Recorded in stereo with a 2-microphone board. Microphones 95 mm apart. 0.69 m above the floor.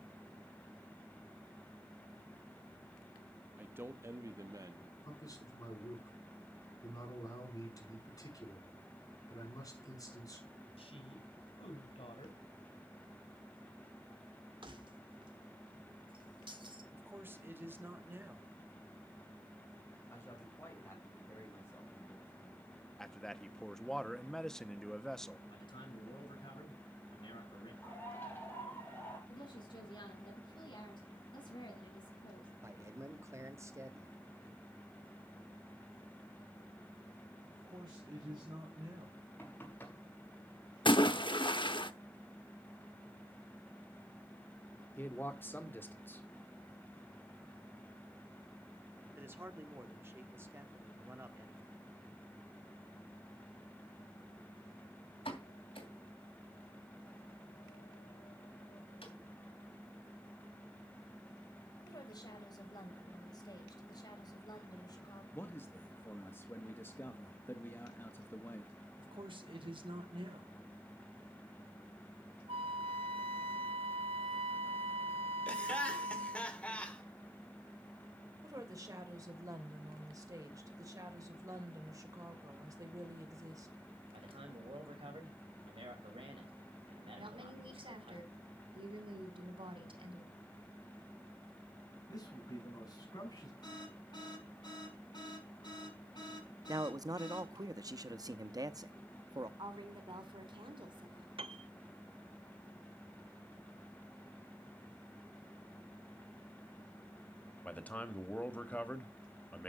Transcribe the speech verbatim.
I don't envy the men. Compass of my work will not allow me to be particular, but I must instance she, daughter. Of course, it is not now. I shall be quite happy to bury myself in the earth. After that, he pours water and medicine into a vessel. By the time the world recovered, and they are for ring. Ignatius Josiana had a peculiarity, less rare than it is supposed. By Edmund Clarence Stedman. Of course, it is not now. He had walked some distance. It is hardly more than a shapeless scaffolding to run up in. What are the shadows of London on the stage to the shadows of London and Chicago? What is there for us when we discover that we are out of the way? Of course, it is not now. What are the shadows of London on the stage to the shadows of London or Chicago as they really exist? By the time the world recovered, America ran it. Not many weeks after, we removed in the body to England. This will be the most scrumptious. Now it was not at all queer that she should have seen him dancing. For a I'll ring the bell for a candle, said I. By the time the world recovered, America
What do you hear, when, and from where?
3.6 s a man speaking: 20° right (ahead or behind), 0.7 m; by 4.9 s 40° right (ahead or behind), 1.0 m
5.0 s a man speaking: 40° left (ahead or behind), 6.5 m
10.8 s a woman speaking: 75° left (ahead or behind), 3.5 m
14.6 s keys jangling: 55° right (ahead or behind), 1.5 m
16.9 s a man speaking: 25° right (ahead or behind), 1.2 m
20.1 s a man speaking: 30° left (ahead or behind), 4.5 m
23.0 s a man speaking: 5° left (ahead or behind), 0.6 m
25.5 s a man speaking: 55° left (ahead or behind), 6.5 m
27.8 s a bird: 25° left (ahead or behind), 4.5 m
29.3 s a woman speaking: 55° left (ahead or behind), 6 m
32.6 s a man speaking: 30° right (ahead or behind), 1.1 m
37.5 s a man speaking: 45° right (ahead or behind), 2.5 m
39.4 s knocking: 25° left (ahead or behind), 5.5 m
40.9 s a splash: 55° left (ahead or behind), 0.8 m
45.0 s a man speaking: 20° left (ahead or behind), 1.7 m
49.2 s a man speaking: 25° right (ahead or behind), 1.5 m
55.2 s a pop: 75° left (ahead or behind), 3 m
61.9 s a woman speaking: 45° left (ahead or behind), 3.5 m
65.3 s a man speaking: 25° left (ahead or behind), 1.1 m
69.0 s a man speaking: 60° right (ahead or behind), 2 m
72.5 s a flute: 65° right (ahead or behind), 1.6 m
75.5 s laughter: 15° left (ahead or behind), 2 m
78.4 s a woman speaking: 35° right (ahead or behind), 2.5 m
84.1 s a man speaking: 70° right (ahead or behind), 3 m
87.2 s a woman speaking: 65° right (ahead or behind), 3 m
92.1 s a man speaking: 40° left (ahead or behind), 6 m
93.6 s an alarm: 50° left (ahead or behind), 6.5 m
96.7 s a man speaking: 40° right (ahead or behind), 0.8 m
99.6 s a woman speaking: 60° right (ahead or behind), 2 m
101.4 s a piano: 70° right (ahead or behind), 0.7 m
107.7 s a man speaking: 15° left (ahead or behind), 1.2 m